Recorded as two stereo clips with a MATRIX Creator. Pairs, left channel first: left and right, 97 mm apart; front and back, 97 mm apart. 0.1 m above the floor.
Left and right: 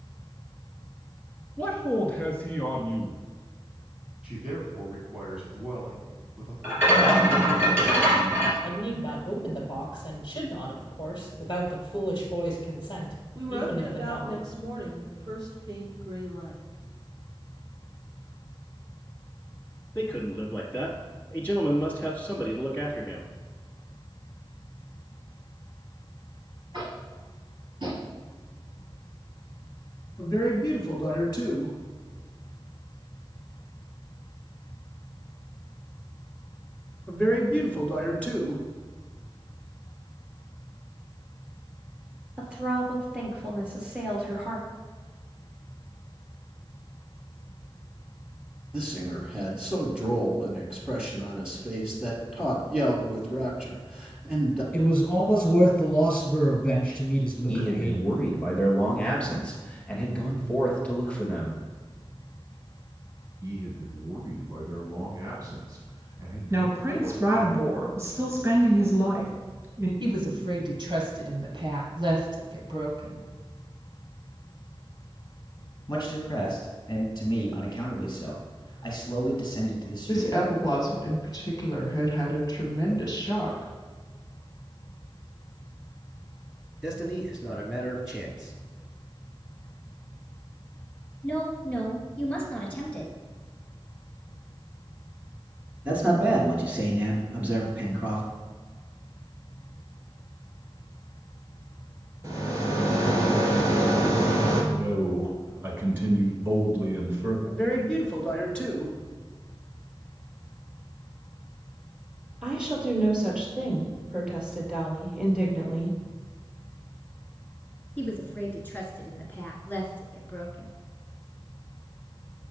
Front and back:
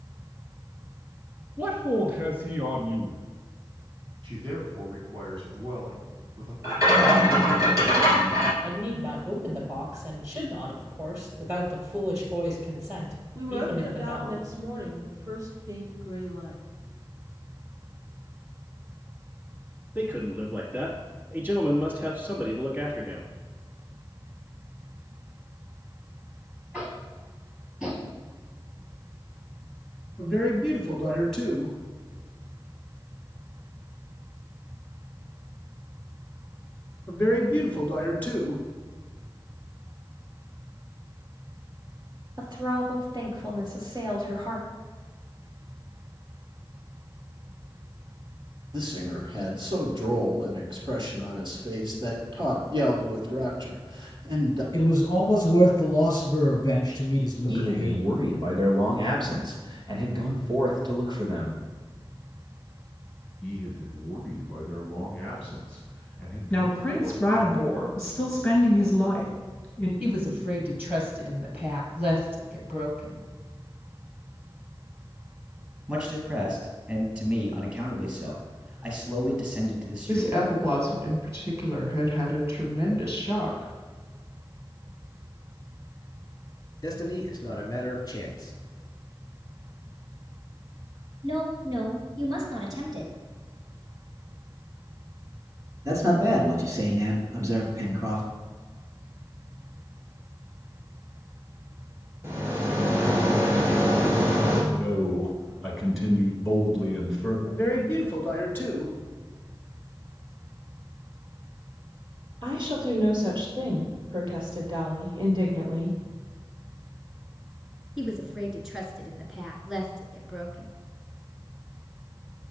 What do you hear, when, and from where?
1.6 s a man speaking: 140° left, 1.2 m
4.2 s a man speaking: 160° right, 2.5 m
6.6 s a rattle: 150° right, 2.5 m
8.6 s a woman speaking: 115° left, 1.9 m
13.3 s a woman speaking: 135° right, 1.8 m
19.9 s a man speaking: 135° left, 1.7 m
26.7 s tapping: 105° right, 1.9 m
30.2 s a man speaking: 95° left, 2 m
37.1 s a man speaking: 35° left, 1.1 m
42.4 s a woman speaking: 165° right, 2 m
48.7 s a man speaking: 165° right, 1.9 m
54.7 s a man speaking: 25° left, 1.8 m
57.5 s a man speaking: 165° left, 1.8 m
63.4 s a man speaking: 100° right, 2 m
66.5 s a woman speaking: 65° right, 1.4 m
70.0 s a woman speaking: 115° right, 2 m
75.9 s a man speaking: 115° left, 2.5 m
80.1 s a woman speaking: 125° left, 1.9 m
86.8 s a man speaking: straight ahead, 1.4 m
91.2 s a woman speaking: 160° left, 2 m
95.8 s a man speaking: 155° right, 2.0 m
102.2 s a rattle: 125° right, 1.5 m
104.7 s a man speaking: 95° right, 1.5 m
107.5 s a man speaking: 30° left, 1.3 m
112.4 s a woman speaking: 170° right, 2.0 m
118.0 s a woman speaking: 105° left, 1.1 m